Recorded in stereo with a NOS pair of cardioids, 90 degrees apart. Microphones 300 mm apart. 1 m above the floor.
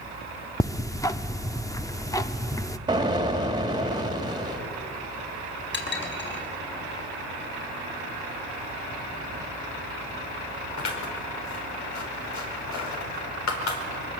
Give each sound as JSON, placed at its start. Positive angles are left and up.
{"t": 0.6, "sound": "ticking", "azimuth_deg": 10, "distance_m": 1.1}
{"t": 2.9, "sound": "an explosion", "azimuth_deg": -15, "distance_m": 2.5}
{"t": 5.7, "sound": "dishes clattering", "azimuth_deg": 35, "distance_m": 5.5}
{"t": 10.8, "sound": "scissors", "azimuth_deg": 65, "distance_m": 4.5}